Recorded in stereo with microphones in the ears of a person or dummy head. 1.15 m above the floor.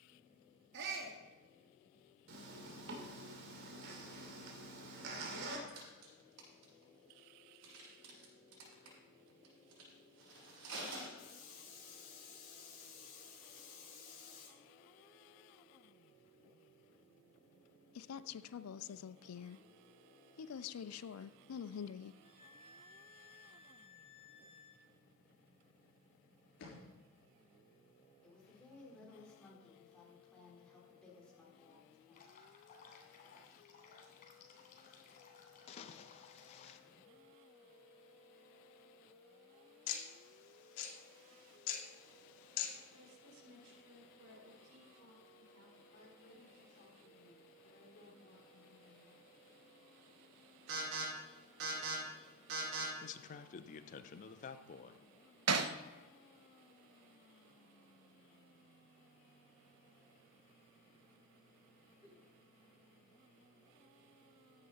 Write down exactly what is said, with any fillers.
If that's your trouble, says old Pierre, you go straight ashore, none will hinder you. It was the very littlest monkey who thought he planned to help the biggest monkey out of his net. This mixture where it will keep off without burning or something. This attracted the attention of the fat boy.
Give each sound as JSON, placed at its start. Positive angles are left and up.
{"t": 0.7, "sound": "a shout", "side_deg": -60, "distance_m": 1.7}
{"t": 2.3, "sound": "a zipper", "side_deg": -65, "distance_m": 2.5}
{"t": 5.7, "sound": "a crack", "side_deg": -85, "distance_m": 7.5}
{"t": 11.2, "sound": "a hiss", "side_deg": 45, "distance_m": 7.0}
{"t": 17.9, "sound": "a woman speaking", "side_deg": 85, "distance_m": 0.7}
{"t": 22.2, "sound": "a violin", "side_deg": 30, "distance_m": 1.4}
{"t": 26.6, "sound": "a thud", "side_deg": 60, "distance_m": 5.5}
{"t": 28.2, "sound": "a woman speaking", "side_deg": 10, "distance_m": 4.0}
{"t": 32.1, "sound": "dripping", "side_deg": 50, "distance_m": 3.0}
{"t": 35.7, "sound": "a splash", "side_deg": 35, "distance_m": 1.2}
{"t": 39.9, "sound": "ticking", "side_deg": 80, "distance_m": 2.5}
{"t": 42.9, "sound": "a woman speaking", "side_deg": -90, "distance_m": 3.0}
{"t": 45.9, "sound": "a woman speaking", "side_deg": 50, "distance_m": 2.5}
{"t": 50.7, "sound": "an alarm", "side_deg": -70, "distance_m": 4.5}
{"t": 53.0, "sound": "a man speaking", "side_deg": 40, "distance_m": 0.7}
{"t": 55.5, "sound": "hammering", "side_deg": -70, "distance_m": 0.9}
{"t": 62.0, "sound": "a giggle", "side_deg": -25, "distance_m": 5.0}